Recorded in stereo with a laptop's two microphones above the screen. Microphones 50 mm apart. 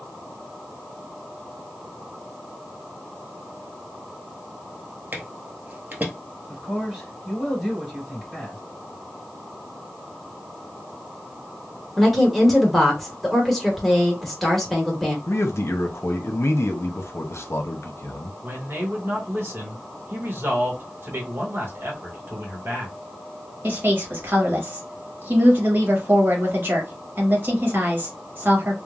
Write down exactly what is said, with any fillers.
Of course, you will do what you think best. When I came into the box, the orchestra played the Star-Spangled Banner. Three of the Iroquois immediately before the slaughter began. When they would not listen, he resolved to make one last effort to win her back. His face was colorless. He moved the lever forward with a jerk, and lifting his eyes, saw her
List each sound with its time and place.
5.1 s footsteps: 35° right (ahead or behind), 1.4 m
6.5 s a man speaking: 5° right (ahead or behind), 1.6 m
12.0 s a woman speaking: centre (ahead or behind), 1.2 m
15.3 s a man speaking: 60° left (ahead or behind), 0.7 m
18.4 s a man speaking: 45° right (ahead or behind), 1.1 m
23.6 s a woman speaking: 40° right (ahead or behind), 1.3 m